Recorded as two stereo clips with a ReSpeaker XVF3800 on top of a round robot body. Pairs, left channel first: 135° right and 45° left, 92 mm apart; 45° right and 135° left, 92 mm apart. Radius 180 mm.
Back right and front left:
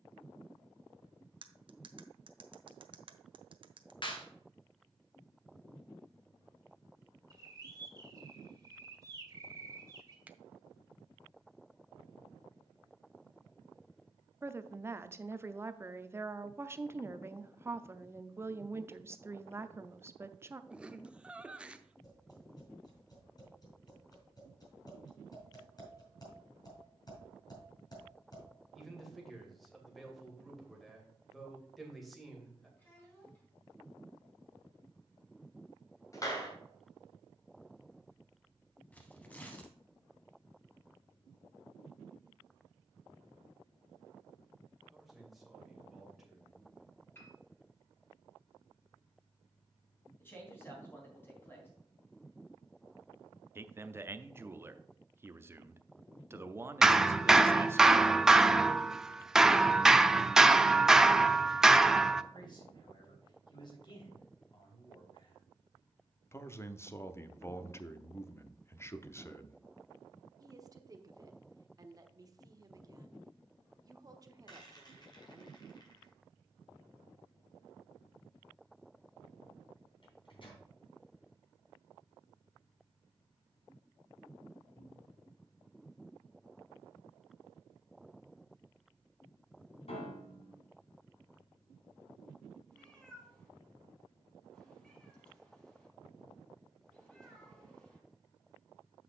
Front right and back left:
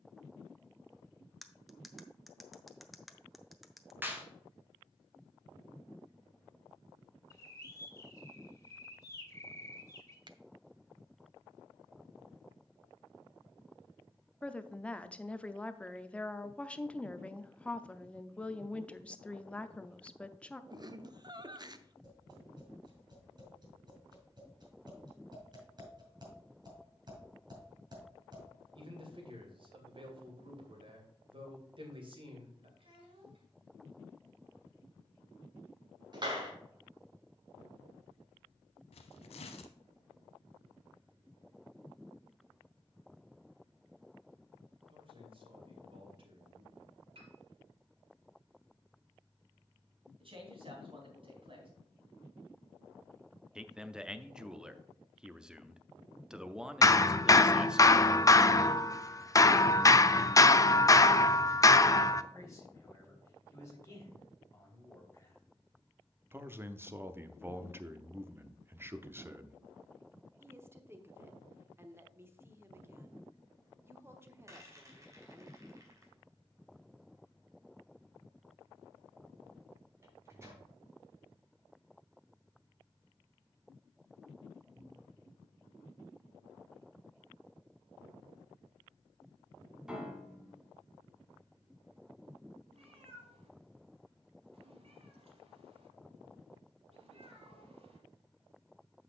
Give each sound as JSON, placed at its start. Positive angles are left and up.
{"t": 1.4, "sound": "cutlery clinking", "azimuth_deg": 45, "distance_m": 1.0}
{"t": 4.0, "sound": "a clap", "azimuth_deg": -160, "distance_m": 2.0}
{"t": 7.3, "sound": "a bird", "azimuth_deg": 5, "distance_m": 2.0}
{"t": 10.3, "sound": "a finger snap", "azimuth_deg": 115, "distance_m": 0.8}
{"t": 14.4, "sound": "a woman speaking", "azimuth_deg": 20, "distance_m": 0.9}
{"t": 20.7, "sound": "laughter", "azimuth_deg": 120, "distance_m": 1.1}
{"t": 22.0, "sound": "tapping", "azimuth_deg": 180, "distance_m": 4.5}
{"t": 28.8, "sound": "a man speaking", "azimuth_deg": 135, "distance_m": 3.0}
{"t": 32.8, "sound": "a child speaking", "azimuth_deg": 155, "distance_m": 4.0}
{"t": 36.1, "sound": "a clap", "azimuth_deg": 170, "distance_m": 3.0}
{"t": 38.9, "sound": "tearing paper", "azimuth_deg": -60, "distance_m": 0.5}
{"t": 44.9, "sound": "a man speaking", "azimuth_deg": 130, "distance_m": 3.5}
{"t": 47.1, "sound": "a piano", "azimuth_deg": 155, "distance_m": 3.0}
{"t": 50.2, "sound": "a man speaking", "azimuth_deg": 160, "distance_m": 3.5}
{"t": 53.5, "sound": "a man speaking", "azimuth_deg": 60, "distance_m": 0.9}
{"t": 56.8, "sound": "hammering", "azimuth_deg": -35, "distance_m": 0.7}
{"t": 62.3, "sound": "a man speaking", "azimuth_deg": -105, "distance_m": 3.0}
{"t": 66.3, "sound": "a man speaking", "azimuth_deg": 180, "distance_m": 1.0}
{"t": 70.4, "sound": "a woman speaking", "azimuth_deg": 80, "distance_m": 1.4}
{"t": 74.5, "sound": "a rattle", "azimuth_deg": -170, "distance_m": 2.5}
{"t": 80.0, "sound": "a microwave", "azimuth_deg": -165, "distance_m": 3.0}
{"t": 84.8, "sound": "a cupboard door", "azimuth_deg": 160, "distance_m": 2.5}
{"t": 89.9, "sound": "a piano", "azimuth_deg": -145, "distance_m": 2.0}
{"t": 92.7, "sound": "a cat meowing", "azimuth_deg": 140, "distance_m": 3.5}